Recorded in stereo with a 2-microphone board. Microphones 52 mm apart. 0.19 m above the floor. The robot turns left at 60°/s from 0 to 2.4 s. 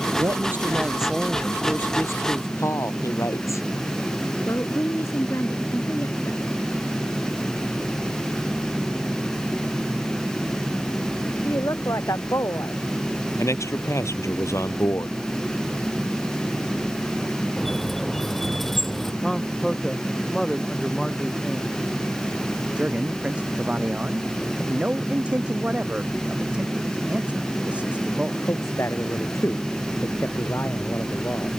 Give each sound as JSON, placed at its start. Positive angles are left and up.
{"t": 0.2, "sound": "a woman speaking", "azimuth_deg": -120}
{"t": 4.5, "sound": "a woman speaking", "side_deg": 55}
{"t": 11.4, "sound": "a woman speaking", "side_deg": 80}
{"t": 13.4, "sound": "a man speaking", "side_deg": 65}
{"t": 17.6, "sound": "a squeak", "side_deg": 5}
{"t": 19.2, "sound": "a man speaking", "side_deg": 5}
{"t": 22.8, "sound": "a man speaking", "side_deg": -25}
{"t": 28.4, "sound": "a man speaking", "side_deg": 55}